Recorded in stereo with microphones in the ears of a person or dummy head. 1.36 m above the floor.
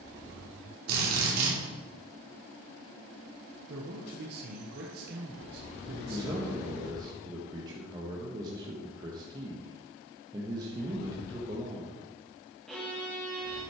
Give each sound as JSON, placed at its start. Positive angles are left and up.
{"t": 0.9, "sound": "a drill", "side_deg": -55, "distance_m": 3.0}
{"t": 3.7, "sound": "a man speaking", "side_deg": -50, "distance_m": 1.0}
{"t": 6.1, "sound": "a man speaking", "side_deg": -20, "distance_m": 1.3}
{"t": 12.7, "sound": "a violin", "side_deg": 0, "distance_m": 1.9}